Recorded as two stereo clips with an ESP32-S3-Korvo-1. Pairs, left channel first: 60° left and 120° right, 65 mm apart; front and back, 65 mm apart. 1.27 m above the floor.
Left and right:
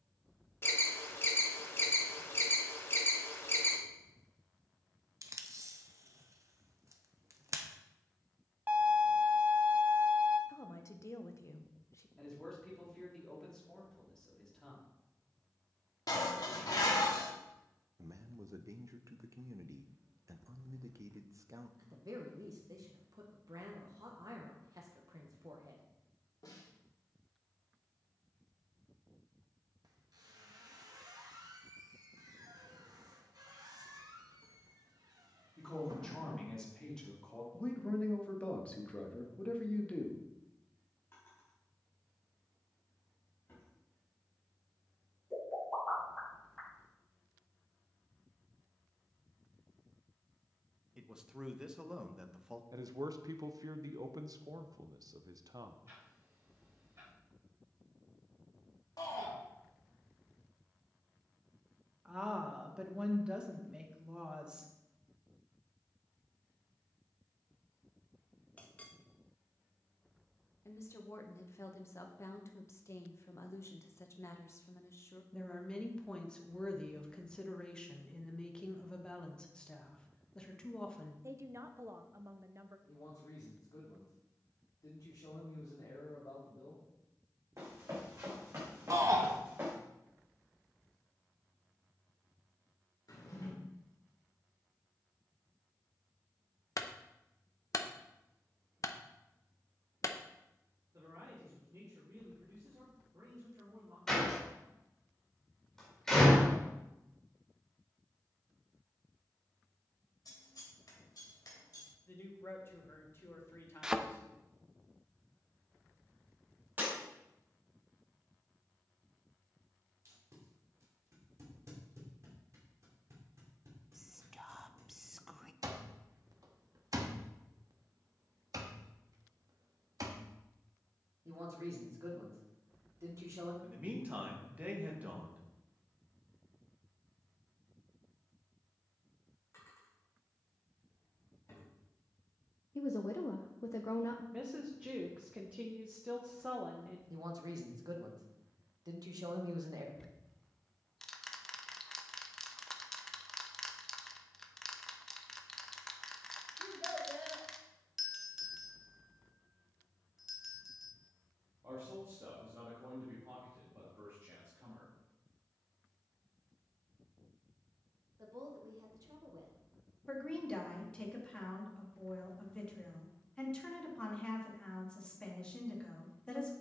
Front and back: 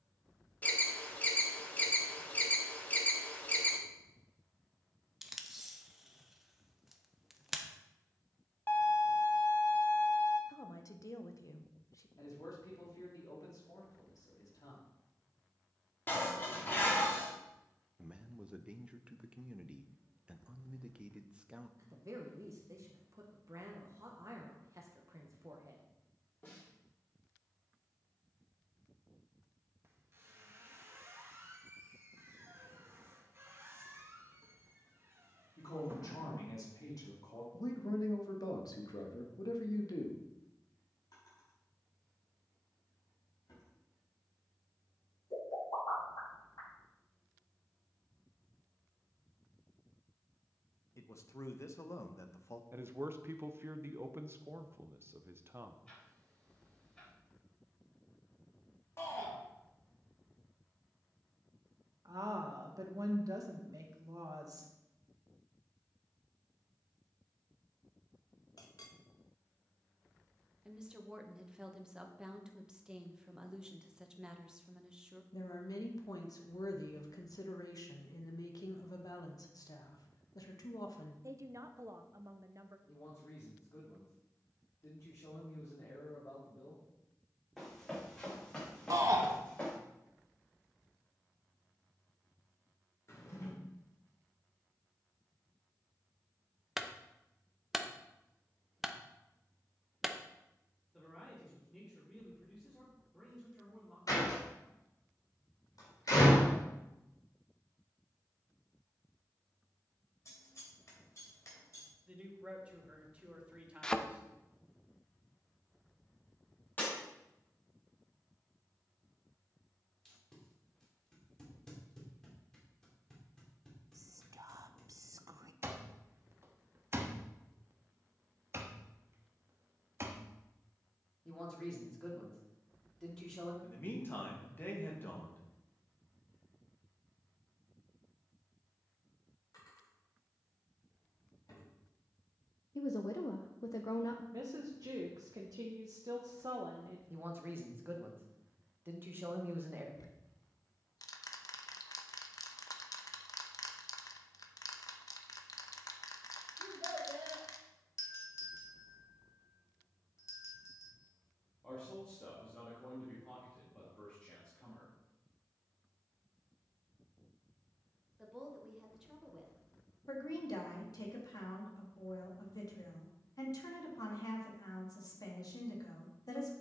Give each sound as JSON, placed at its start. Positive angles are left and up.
{"t": 0.6, "sound": "an alarm", "azimuth_deg": 45, "distance_m": 1.2}
{"t": 5.2, "sound": "tape being pulled", "azimuth_deg": -95, "distance_m": 0.8}
{"t": 8.7, "sound": "a violin", "azimuth_deg": -60, "distance_m": 1.0}
{"t": 10.5, "sound": "a woman speaking", "azimuth_deg": 25, "distance_m": 0.9}
{"t": 12.2, "sound": "a man speaking", "azimuth_deg": -20, "distance_m": 3.0}
{"t": 16.1, "sound": "dishes clattering", "azimuth_deg": 55, "distance_m": 1.7}
{"t": 18.0, "sound": "a man speaking", "azimuth_deg": -110, "distance_m": 0.7}
{"t": 21.8, "sound": "a woman speaking", "azimuth_deg": -145, "distance_m": 1.2}
{"t": 26.4, "sound": "a snare drum", "azimuth_deg": 60, "distance_m": 3.5}
{"t": 29.8, "sound": "a squeak", "azimuth_deg": -125, "distance_m": 1.2}
{"t": 35.6, "sound": "a man speaking", "azimuth_deg": -20, "distance_m": 2.5}
{"t": 37.5, "sound": "a man speaking", "azimuth_deg": -10, "distance_m": 1.5}
{"t": 41.1, "sound": "a drawer", "azimuth_deg": 5, "distance_m": 5.0}
{"t": 45.3, "sound": "a pop", "azimuth_deg": -20, "distance_m": 5.5}
{"t": 51.0, "sound": "a man speaking", "azimuth_deg": -40, "distance_m": 0.8}
{"t": 52.7, "sound": "a man speaking", "azimuth_deg": -130, "distance_m": 0.7}
{"t": 55.9, "sound": "ticking", "azimuth_deg": -75, "distance_m": 4.0}
{"t": 59.0, "sound": "a shout", "azimuth_deg": 45, "distance_m": 3.0}
{"t": 62.0, "sound": "a woman speaking", "azimuth_deg": 165, "distance_m": 1.6}
{"t": 68.6, "sound": "a clink", "azimuth_deg": -10, "distance_m": 1.0}
{"t": 70.7, "sound": "a woman speaking", "azimuth_deg": 105, "distance_m": 1.3}
{"t": 75.3, "sound": "a woman speaking", "azimuth_deg": -15, "distance_m": 1.3}
{"t": 81.2, "sound": "a woman speaking", "azimuth_deg": -155, "distance_m": 0.8}
{"t": 82.9, "sound": "a man speaking", "azimuth_deg": 40, "distance_m": 2.5}
{"t": 87.6, "sound": "running footsteps", "azimuth_deg": -85, "distance_m": 4.0}
{"t": 88.9, "sound": "a shout", "azimuth_deg": -155, "distance_m": 1.6}
{"t": 93.1, "sound": "a drawer", "azimuth_deg": 45, "distance_m": 2.5}
{"t": 96.8, "sound": "a clunk", "azimuth_deg": 95, "distance_m": 0.8}
{"t": 100.9, "sound": "a man speaking", "azimuth_deg": -80, "distance_m": 4.0}
{"t": 104.1, "sound": "a door slam", "azimuth_deg": -25, "distance_m": 4.0}
{"t": 110.2, "sound": "scissors", "azimuth_deg": 40, "distance_m": 3.0}
{"t": 112.1, "sound": "a man speaking", "azimuth_deg": 110, "distance_m": 2.0}
{"t": 113.8, "sound": "a thud", "azimuth_deg": -60, "distance_m": 0.6}
{"t": 116.8, "sound": "breaking glass", "azimuth_deg": -60, "distance_m": 5.0}
{"t": 120.0, "sound": "tape being pulled", "azimuth_deg": -80, "distance_m": 3.0}
{"t": 123.9, "sound": "whispering", "azimuth_deg": 155, "distance_m": 0.6}
{"t": 125.6, "sound": "an alarm clock", "azimuth_deg": -135, "distance_m": 1.2}
{"t": 131.2, "sound": "a man speaking", "azimuth_deg": -75, "distance_m": 3.5}
{"t": 133.6, "sound": "a man speaking", "azimuth_deg": -55, "distance_m": 1.9}
{"t": 139.5, "sound": "a drawer", "azimuth_deg": 10, "distance_m": 4.5}
{"t": 142.8, "sound": "a woman speaking", "azimuth_deg": 25, "distance_m": 0.6}
{"t": 144.3, "sound": "a woman speaking", "azimuth_deg": 170, "distance_m": 1.0}
{"t": 147.1, "sound": "a man speaking", "azimuth_deg": -125, "distance_m": 1.6}
{"t": 149.9, "sound": "ticking", "azimuth_deg": -25, "distance_m": 0.9}
{"t": 156.6, "sound": "a child speaking", "azimuth_deg": 165, "distance_m": 2.5}
{"t": 158.0, "sound": "a doorbell", "azimuth_deg": -35, "distance_m": 1.8}
{"t": 161.6, "sound": "a man speaking", "azimuth_deg": -75, "distance_m": 2.5}
{"t": 168.2, "sound": "a woman speaking", "azimuth_deg": -100, "distance_m": 1.4}
{"t": 170.1, "sound": "a woman speaking", "azimuth_deg": -15, "distance_m": 2.0}